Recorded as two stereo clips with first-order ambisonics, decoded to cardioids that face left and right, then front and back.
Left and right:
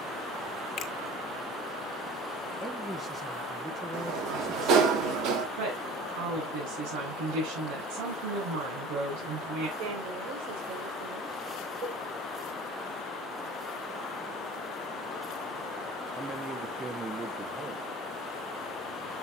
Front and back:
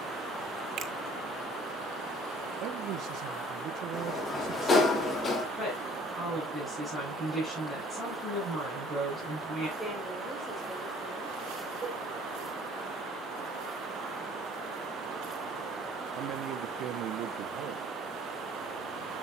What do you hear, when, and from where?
0.8 s a finger snap: 135° left, 1.2 m
2.6 s a man speaking: 170° right, 0.8 m
3.9 s a sliding door: 65° right, 1.6 m
5.6 s a woman speaking: 90° right, 5 m
9.8 s a woman speaking: 85° right, 3.5 m
11.8 s a cowbell: 140° right, 1.3 m
16.2 s a man speaking: 160° right, 0.7 m